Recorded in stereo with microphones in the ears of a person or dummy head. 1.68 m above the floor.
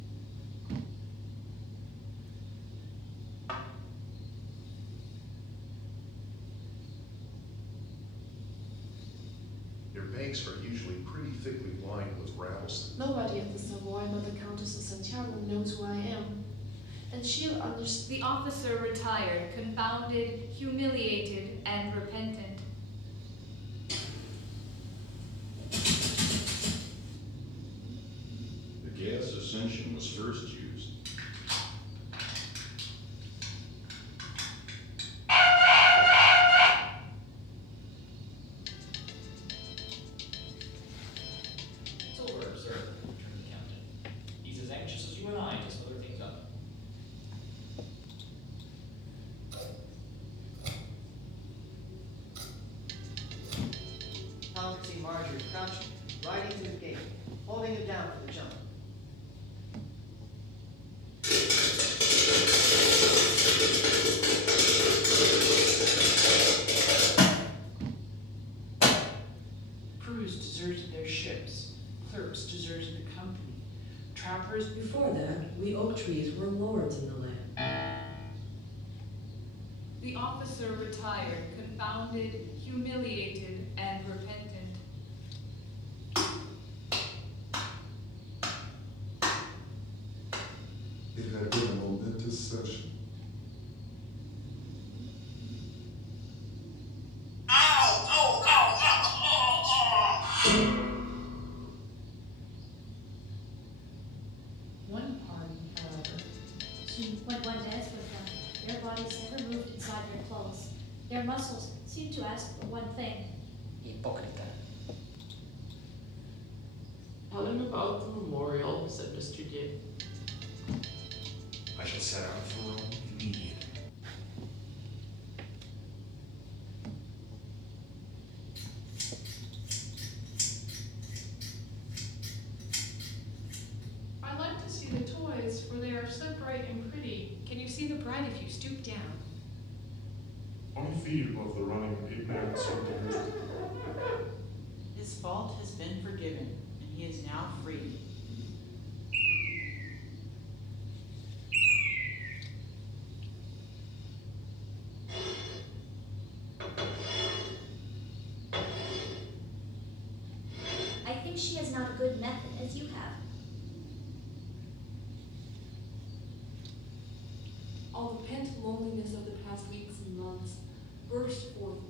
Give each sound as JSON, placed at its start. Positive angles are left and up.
{"t": 3.5, "sound": "a thud", "side_deg": 0, "distance_m": 1.1}
{"t": 9.9, "sound": "a man speaking", "side_deg": 5, "distance_m": 0.9}
{"t": 13.0, "sound": "a woman speaking", "side_deg": -10, "distance_m": 0.8}
{"t": 18.1, "sound": "a woman speaking", "side_deg": -60, "distance_m": 0.7}
{"t": 23.9, "sound": "footsteps", "side_deg": 30, "distance_m": 1.9}
{"t": 28.8, "sound": "a man speaking", "side_deg": -40, "distance_m": 0.7}
{"t": 31.1, "sound": "crushing", "side_deg": -45, "distance_m": 1.2}
{"t": 35.3, "sound": "a scream", "side_deg": 5, "distance_m": 1.1}
{"t": 42.1, "sound": "a man speaking", "side_deg": 60, "distance_m": 1.2}
{"t": 49.1, "sound": "scissors", "side_deg": -75, "distance_m": 0.7}
{"t": 54.5, "sound": "a man speaking", "side_deg": 0, "distance_m": 0.7}
{"t": 61.2, "sound": "a pop", "side_deg": 20, "distance_m": 1.4}
{"t": 67.2, "sound": "a thud", "side_deg": 25, "distance_m": 1.3}
{"t": 70.0, "sound": "a woman speaking", "side_deg": 10, "distance_m": 0.9}
{"t": 74.7, "sound": "a woman speaking", "side_deg": -55, "distance_m": 1.6}
{"t": 77.6, "sound": "a piano", "side_deg": 20, "distance_m": 1.1}
{"t": 80.0, "sound": "a woman speaking", "side_deg": 80, "distance_m": 1.0}
{"t": 86.2, "sound": "a clap", "side_deg": -15, "distance_m": 0.9}
{"t": 91.2, "sound": "a man speaking", "side_deg": 75, "distance_m": 1.7}
{"t": 97.5, "sound": "a shout", "side_deg": 10, "distance_m": 0.9}
{"t": 100.2, "sound": "dishes clattering", "side_deg": -45, "distance_m": 1.9}
{"t": 104.9, "sound": "a woman speaking", "side_deg": -20, "distance_m": 1.7}
{"t": 107.3, "sound": "a woman speaking", "side_deg": -20, "distance_m": 0.8}
{"t": 113.8, "sound": "a man speaking", "side_deg": -45, "distance_m": 0.5}
{"t": 117.3, "sound": "a woman speaking", "side_deg": 10, "distance_m": 1.1}
{"t": 121.8, "sound": "a man speaking", "side_deg": 15, "distance_m": 1.5}
{"t": 128.6, "sound": "scissors", "side_deg": 10, "distance_m": 1.0}
{"t": 134.2, "sound": "a woman speaking", "side_deg": 65, "distance_m": 1.5}
{"t": 137.5, "sound": "a woman speaking", "side_deg": 60, "distance_m": 0.8}
{"t": 140.8, "sound": "a man speaking", "side_deg": 65, "distance_m": 1.4}
{"t": 142.3, "sound": "a squeak", "side_deg": -35, "distance_m": 0.8}
{"t": 144.9, "sound": "a woman speaking", "side_deg": 25, "distance_m": 0.5}
{"t": 149.1, "sound": "a bird", "side_deg": -40, "distance_m": 0.6}
{"t": 155.1, "sound": "dishes clattering", "side_deg": -40, "distance_m": 1.1}
{"t": 161.0, "sound": "a woman speaking", "side_deg": -20, "distance_m": 0.9}
{"t": 167.9, "sound": "a woman speaking", "side_deg": 70, "distance_m": 1.7}